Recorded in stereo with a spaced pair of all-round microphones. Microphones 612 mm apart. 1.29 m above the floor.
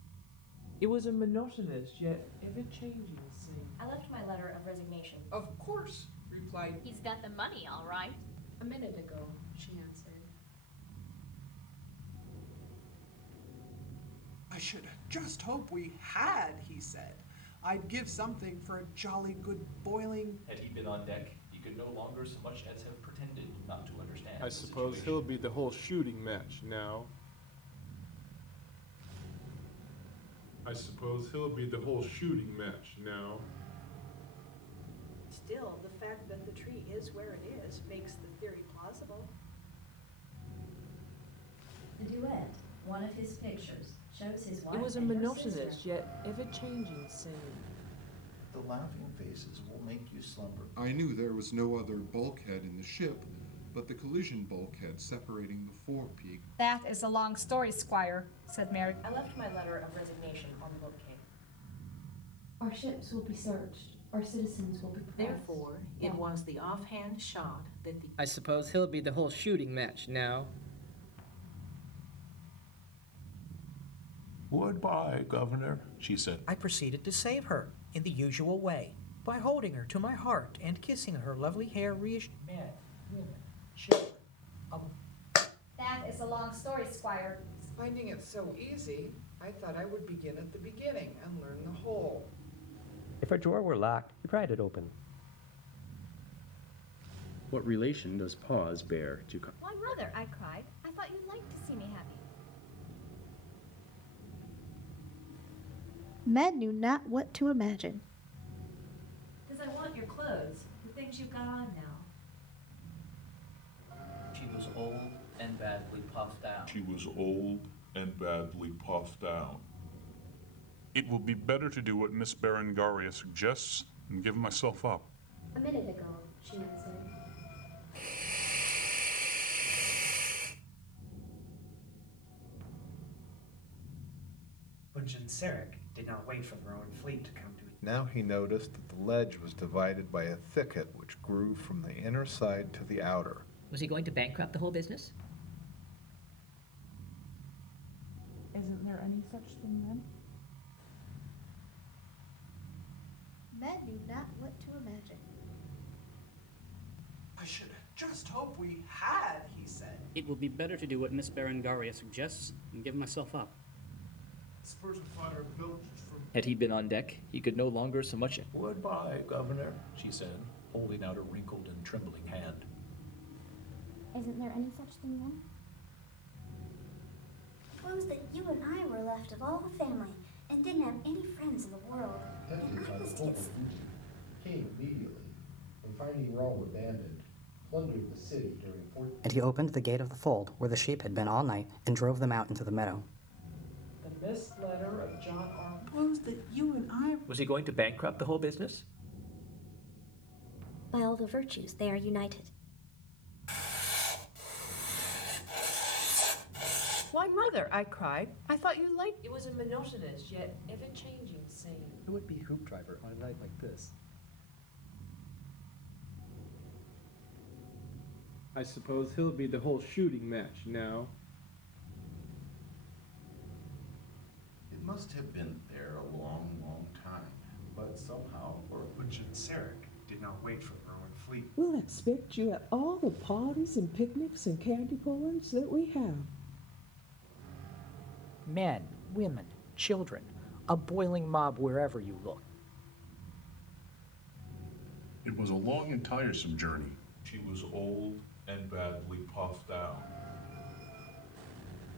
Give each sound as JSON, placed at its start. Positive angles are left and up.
{"t": 0.8, "sound": "a woman speaking", "side_deg": 80, "distance_m": 0.5}
{"t": 3.8, "sound": "a woman speaking", "side_deg": 75, "distance_m": 9.5}
{"t": 5.3, "sound": "a woman speaking", "side_deg": 70, "distance_m": 5.5}
{"t": 6.8, "sound": "a woman speaking", "side_deg": 45, "distance_m": 3.0}
{"t": 8.6, "sound": "a woman speaking", "side_deg": 90, "distance_m": 7.0}
{"t": 14.5, "sound": "a woman speaking", "side_deg": -15, "distance_m": 1.7}
{"t": 20.5, "sound": "a man speaking", "side_deg": 85, "distance_m": 6.0}
{"t": 24.4, "sound": "a man speaking", "side_deg": 5, "distance_m": 1.0}
{"t": 30.6, "sound": "a man speaking", "side_deg": 25, "distance_m": 3.5}
{"t": 35.3, "sound": "a woman speaking", "side_deg": 85, "distance_m": 3.5}
{"t": 42.0, "sound": "a woman speaking", "side_deg": 80, "distance_m": 8.5}
{"t": 44.7, "sound": "a woman speaking", "side_deg": -5, "distance_m": 1.3}
{"t": 48.4, "sound": "a man speaking", "side_deg": 80, "distance_m": 7.5}
{"t": 50.8, "sound": "a man speaking", "side_deg": -30, "distance_m": 1.9}
{"t": 56.6, "sound": "a woman speaking", "side_deg": 45, "distance_m": 1.0}
{"t": 59.0, "sound": "a woman speaking", "side_deg": 80, "distance_m": 9.5}
{"t": 62.6, "sound": "a woman speaking", "side_deg": 80, "distance_m": 9.0}
{"t": 65.2, "sound": "a woman speaking", "side_deg": 45, "distance_m": 4.0}
{"t": 68.2, "sound": "a man speaking", "side_deg": -20, "distance_m": 0.7}
{"t": 74.5, "sound": "a man speaking", "side_deg": 50, "distance_m": 1.1}
{"t": 76.5, "sound": "a man speaking", "side_deg": 75, "distance_m": 0.9}
{"t": 82.4, "sound": "a man speaking", "side_deg": 90, "distance_m": 6.5}
{"t": 83.9, "sound": "a clap", "side_deg": 85, "distance_m": 0.9}
{"t": 85.8, "sound": "a woman speaking", "side_deg": 75, "distance_m": 7.5}
{"t": 87.8, "sound": "a woman speaking", "side_deg": 90, "distance_m": 4.5}
{"t": 93.2, "sound": "a man speaking", "side_deg": 65, "distance_m": 0.5}
{"t": 97.5, "sound": "a man speaking", "side_deg": 20, "distance_m": 0.5}
{"t": 99.6, "sound": "a woman speaking", "side_deg": 65, "distance_m": 1.3}
{"t": 106.3, "sound": "a woman speaking", "side_deg": 0, "distance_m": 0.6}
{"t": 109.5, "sound": "a woman speaking", "side_deg": 80, "distance_m": 9.5}
{"t": 114.3, "sound": "a man speaking", "side_deg": 65, "distance_m": 9.5}
{"t": 116.7, "sound": "a man speaking", "side_deg": 10, "distance_m": 2.0}
{"t": 121.0, "sound": "a man speaking", "side_deg": -55, "distance_m": 0.6}
{"t": 125.5, "sound": "a woman speaking", "side_deg": 90, "distance_m": 4.0}
{"t": 128.0, "sound": "a hiss", "side_deg": -15, "distance_m": 0.9}
{"t": 134.9, "sound": "a man speaking", "side_deg": 75, "distance_m": 8.0}
{"t": 137.8, "sound": "a man speaking", "side_deg": 75, "distance_m": 1.0}
{"t": 143.7, "sound": "a man speaking", "side_deg": -15, "distance_m": 1.0}
{"t": 148.5, "sound": "a woman speaking", "side_deg": 50, "distance_m": 1.1}
{"t": 153.5, "sound": "a woman speaking", "side_deg": 60, "distance_m": 2.5}
{"t": 157.4, "sound": "a woman speaking", "side_deg": 85, "distance_m": 7.5}
{"t": 160.2, "sound": "a man speaking", "side_deg": -15, "distance_m": 0.7}
{"t": 164.6, "sound": "a man speaking", "side_deg": 90, "distance_m": 8.5}
{"t": 166.3, "sound": "a man speaking", "side_deg": 15, "distance_m": 0.6}
{"t": 168.5, "sound": "a man speaking", "side_deg": 75, "distance_m": 2.0}
{"t": 174.1, "sound": "a woman speaking", "side_deg": -5, "distance_m": 2.0}
{"t": 177.7, "sound": "a woman speaking", "side_deg": 65, "distance_m": 6.0}
{"t": 182.5, "sound": "a man speaking", "side_deg": 60, "distance_m": 6.5}
{"t": 189.2, "sound": "a man speaking", "side_deg": -5, "distance_m": 0.6}
{"t": 194.0, "sound": "a woman speaking", "side_deg": 85, "distance_m": 6.5}
{"t": 195.8, "sound": "a woman speaking", "side_deg": 25, "distance_m": 3.0}
{"t": 197.3, "sound": "a man speaking", "side_deg": -5, "distance_m": 1.3}
{"t": 200.9, "sound": "a woman speaking", "side_deg": 80, "distance_m": 1.4}
{"t": 203.5, "sound": "writing", "side_deg": 55, "distance_m": 3.0}
{"t": 207.1, "sound": "a woman speaking", "side_deg": 65, "distance_m": 0.8}
{"t": 209.2, "sound": "a woman speaking", "side_deg": 75, "distance_m": 5.5}
{"t": 212.1, "sound": "a man speaking", "side_deg": 50, "distance_m": 1.5}
{"t": 218.6, "sound": "a man speaking", "side_deg": 15, "distance_m": 0.9}
{"t": 224.7, "sound": "a man speaking", "side_deg": 85, "distance_m": 8.0}
{"t": 229.0, "sound": "a man speaking", "side_deg": 85, "distance_m": 9.5}
{"t": 231.6, "sound": "a woman speaking", "side_deg": 10, "distance_m": 0.9}
{"t": 238.5, "sound": "a man speaking", "side_deg": 0, "distance_m": 0.5}
{"t": 245.2, "sound": "a man speaking", "side_deg": 50, "distance_m": 2.0}
{"t": 247.2, "sound": "a man speaking", "side_deg": 85, "distance_m": 6.0}